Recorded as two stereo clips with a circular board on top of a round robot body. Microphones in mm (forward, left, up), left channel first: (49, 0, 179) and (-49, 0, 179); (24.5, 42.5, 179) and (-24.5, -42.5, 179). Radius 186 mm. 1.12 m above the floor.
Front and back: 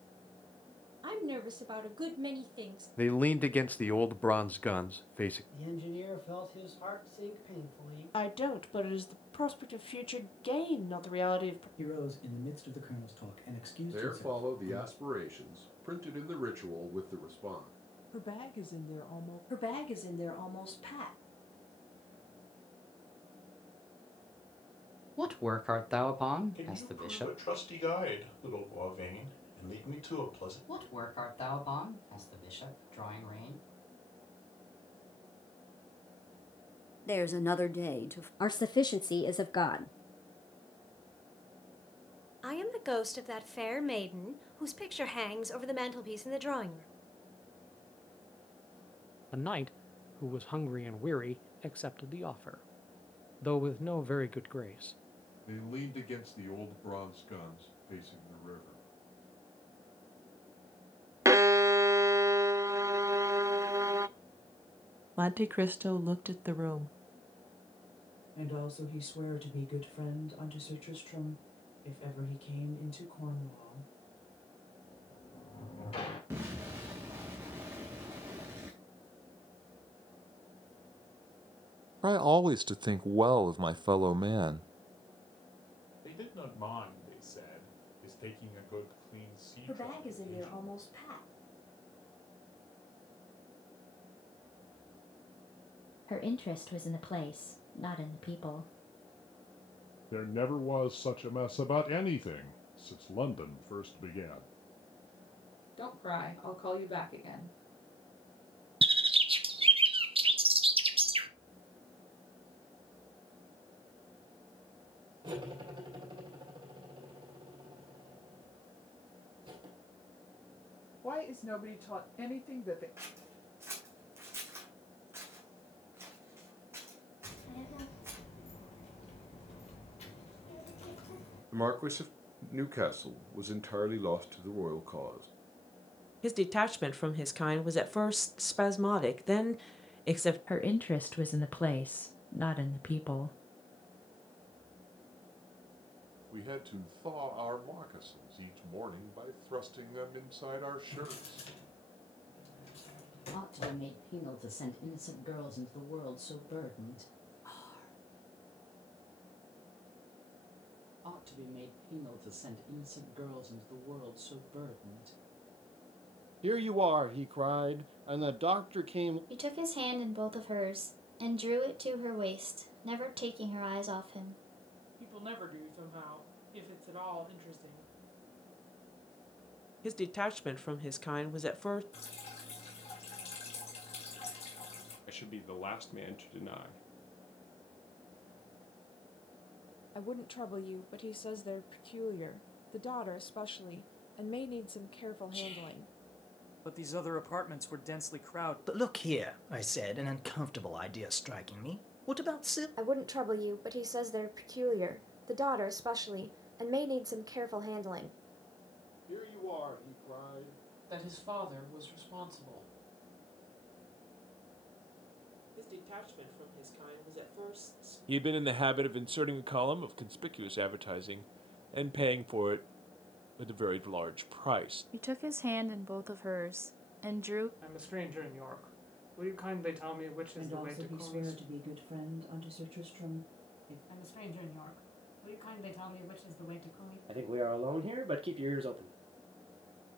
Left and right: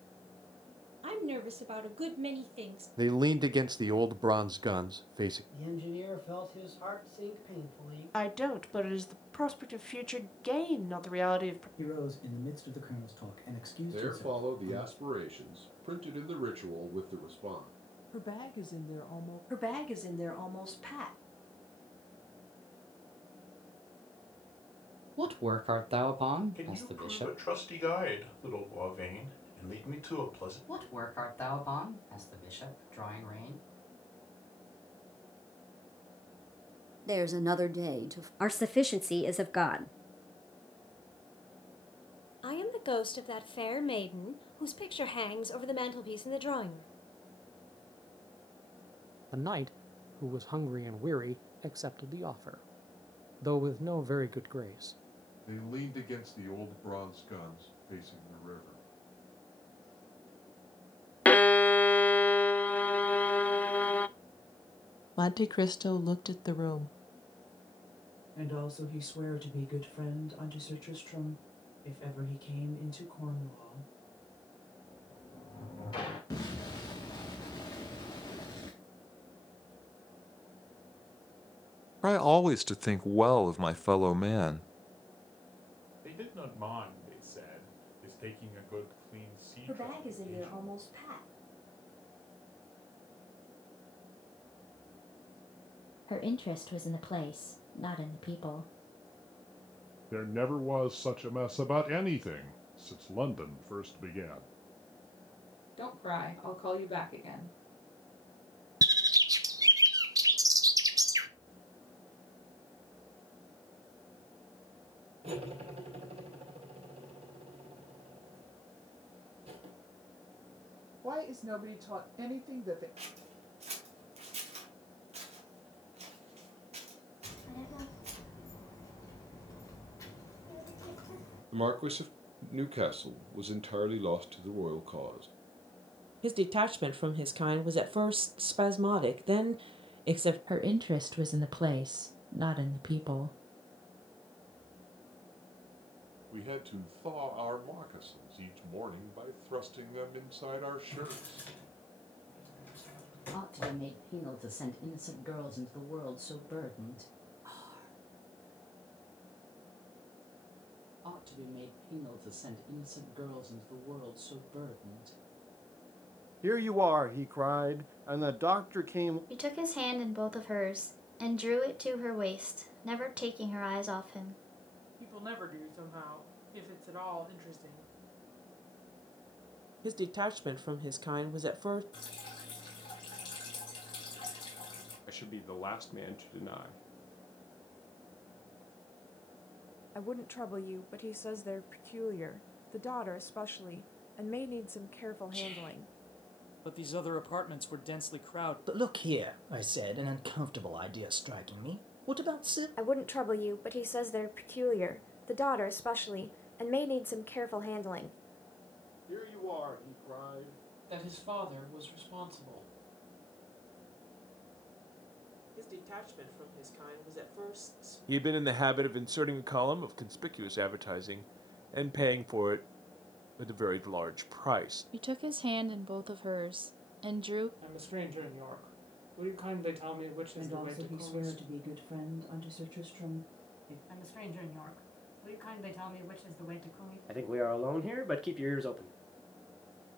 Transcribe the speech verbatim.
I'm nervous about a good many things. They leaned against the old bronze guns, facing... The engineer felt his heart sink painfully. I don't, but it is the prospect of future gain, not the reality of... He rose in the midst of the colonel's talk and excused himself. There follow the aspirations, printed in the ritual with the response. Her bag is in there almost... Her bag is in there almost packed. What work art thou upon? Can asked the bishop. Can you prove a trusty guide, little Boivin, and lead me to a pleasant... What work art thou upon? Asked the bishop, drawing rein. There's another day to... Our sufficiency is of God. I am the ghost of that fair maiden whose picture hangs over the mantelpiece in the drawing room. The knight, who was hungry and weary, accepted the offer, though with no very good grace. They leaned against the old bronze guns facing the river. Monte Cristo looked at the room. And also he sware to be good friend unto Sir Tristram, if ever he came into Cornwall. Try always to think well of my fellow man. They did not mind, they said, his taking a good clean sea. Her bag is in there almost packed. Her interest was in the place, not in the people. There never was such a mess about anything since London first began. Don't cry, I'll call you back again. Why is nobody taught anything that they... The Marquis of Newcastle was entirely lost to the royal cause. His detachment from his kind was at first spasmodic, then, except her interest was in the place, not in the people. We had to thaw our moccasins each morning by thrusting them inside our shirts. Ought to be made penal to send innocent girls into the world so burdened. Ought to be made penal to send innocent girls into the world so burdened. Here you are, he cried, and the doctor came. He took his hand in both of hers and drew it to her waist, never taking her eyes off him. People never do, somehow, if it's at all interesting. His detachment from his kind was at first... I should be the last man to deny. I wouldn't trouble you, but he says they're peculiar, the daughter especially, and may need some careful handling. But these other apartments were densely crowded. But look here, I said, an uncomfortable idea striking me. What about Sil? I wouldn't trouble you, but he says they're peculiar, the daughter especially, and may need some careful handling. Here you are, he cried. That his father was responsible. His detachment from his kind was at first... He had been in the habit of inserting a column of conspicuous advertising and paying for it with a very large price. He took his hand in both of hers and drew... I'm a stranger in York. Will you kindly tell me which is and the way to Cornwall? And also he swore to be a good friend unto Sir Tristram. I'm a stranger in York. Will you kindly tell me which is the way to Cornwall? I think we are alone here, but keep your ears open.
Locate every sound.
1.0 s a woman speaking: 135° right, 1.6 m
3.0 s a man speaking: 75° right, 0.7 m
5.5 s a man speaking: 15° left, 4.5 m
8.1 s a woman speaking: 20° right, 1.3 m
11.8 s a man speaking: 10° left, 2 m
13.9 s a man speaking: 120° right, 1.7 m
18.1 s a woman speaking: 25° left, 1.2 m
19.5 s a woman speaking: 25° right, 3 m
25.2 s a man speaking: 95° right, 1.4 m
26.6 s a man speaking: 5° right, 4.5 m
30.7 s a man speaking: 5° right, 5 m
37.1 s a woman speaking: 65° right, 0.9 m
38.4 s a woman speaking: 30° right, 0.7 m
42.4 s a woman speaking: 90° left, 1.1 m
49.3 s a man speaking: 75° right, 0.6 m
55.5 s a man speaking: 10° left, 2 m
61.2 s a violin: 130° left, 0.6 m
65.2 s a woman speaking: 110° left, 0.6 m
68.3 s a woman speaking: 10° left, 4.5 m
74.8 s a sliding door: 20° left, 3.5 m
76.3 s an explosion: 120° left, 0.6 m
82.0 s a man speaking: 155° left, 0.6 m
86.0 s a man speaking: 50° right, 2.5 m
89.7 s a woman speaking: 55° right, 2.5 m
96.1 s a woman speaking: 25° left, 1.3 m
100.1 s a man speaking: 35° right, 0.5 m
105.8 s a woman speaking: 30° left, 4 m
108.8 s a bird: 170° right, 0.9 m
115.2 s cutlery clinking: 140° right, 3.5 m
121.0 s a woman speaking: 65° right, 1.5 m
123.0 s scissors: 115° right, 1.3 m
127.2 s a child speaking: straight ahead, 1.8 m
131.5 s a man speaking: 120° right, 1.3 m
136.2 s a woman speaking: 90° right, 1.0 m
140.5 s a woman speaking: 75° right, 0.7 m
146.3 s a man speaking: 145° right, 1.6 m
150.9 s a drawer: 15° right, 3 m
153.3 s a woman speaking: 15° right, 2 m
157.4 s whispering: 60° right, 1.3 m
161.0 s a woman speaking: 155° right, 2 m
166.4 s a man speaking: 175° left, 0.8 m
169.3 s a woman speaking: 160° left, 1.8 m
175.0 s a woman speaking: 170° right, 2.5 m
179.8 s a woman speaking: 85° right, 1.0 m
181.9 s dripping: 20° left, 2.0 m
185.1 s a man speaking: 5° left, 0.8 m
189.9 s a woman speaking: straight ahead, 0.9 m
195.3 s whispering: 20° right, 2 m
196.7 s a man speaking: 55° left, 1.1 m
198.7 s a man speaking: 90° right, 1.2 m
202.8 s a woman speaking: 130° left, 1.1 m
209.1 s a man speaking: 10° left, 4.5 m
210.9 s a woman speaking: 135° right, 3.5 m
215.6 s a woman speaking: 175° right, 3 m
218.1 s a man speaking: 165° right, 0.7 m
224.9 s a woman speaking: 120° right, 0.8 m
227.6 s a woman speaking: 100° right, 2.5 m
230.4 s a woman speaking: 160° right, 2.0 m
233.9 s a woman speaking: 15° right, 5 m
237.1 s a man speaking: 155° left, 1.2 m